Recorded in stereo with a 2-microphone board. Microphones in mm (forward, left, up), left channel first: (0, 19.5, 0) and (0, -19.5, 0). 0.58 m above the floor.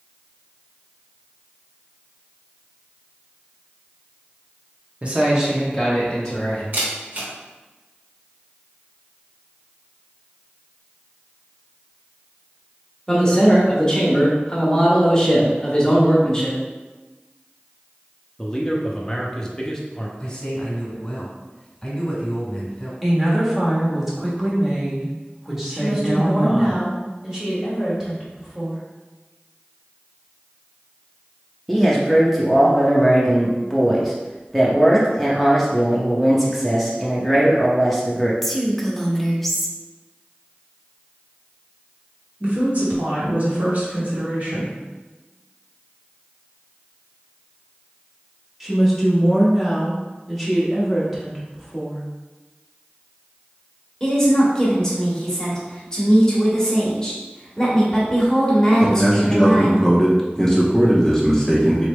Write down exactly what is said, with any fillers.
Besides, she had got it into her head. From the center of the chamber hung a model of a ship of his own workmanship. The leader of America's biggest army. I say I knew it well. I knew what the old man felt. Another fire was quickly made, which saved down more now than she had ever attempted before. He has proved to all other American boys that worth and honest willing will win success in a greater or less degree. Two kilometers. The food supply was a first consideration. She must do more now than she had ever attempted before. It is not given to me, he said, to meet with the sage. Let me but behold a man who is Master Jalkin quoted in support of this mistaken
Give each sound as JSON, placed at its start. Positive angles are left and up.
{"t": 5.0, "sound": "a man speaking", "side_deg": -30, "distance_m": 0.9}
{"t": 6.7, "sound": "a camera shutter", "side_deg": -55, "distance_m": 1.4}
{"t": 13.1, "sound": "a man speaking", "side_deg": 20, "distance_m": 1.2}
{"t": 18.4, "sound": "a man speaking", "side_deg": 20, "distance_m": 0.6}
{"t": 20.2, "sound": "a man speaking", "side_deg": 20, "distance_m": 1.6}
{"t": 23.0, "sound": "a woman speaking", "side_deg": 0, "distance_m": 1.3}
{"t": 25.7, "sound": "a woman speaking", "side_deg": -15, "distance_m": 1.6}
{"t": 31.7, "sound": "a man speaking", "side_deg": 0, "distance_m": 0.6}
{"t": 38.4, "sound": "a woman speaking", "side_deg": 10, "distance_m": 0.6}
{"t": 42.4, "sound": "a woman speaking", "side_deg": -40, "distance_m": 1.7}
{"t": 48.6, "sound": "a woman speaking", "side_deg": 0, "distance_m": 1.2}
{"t": 54.0, "sound": "a woman speaking", "side_deg": 20, "distance_m": 1.3}
{"t": 58.8, "sound": "a man speaking", "side_deg": 15, "distance_m": 0.8}